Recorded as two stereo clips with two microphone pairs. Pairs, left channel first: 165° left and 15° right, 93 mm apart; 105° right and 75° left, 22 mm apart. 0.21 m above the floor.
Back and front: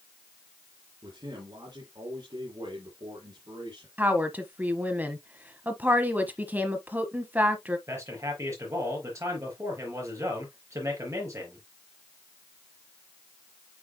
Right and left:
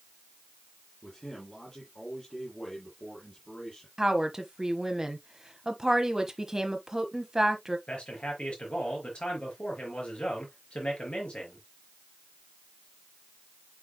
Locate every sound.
1.0 s a man speaking: 45° right, 3 m
4.0 s a woman speaking: 30° left, 1.0 m
7.9 s a man speaking: 70° right, 4.5 m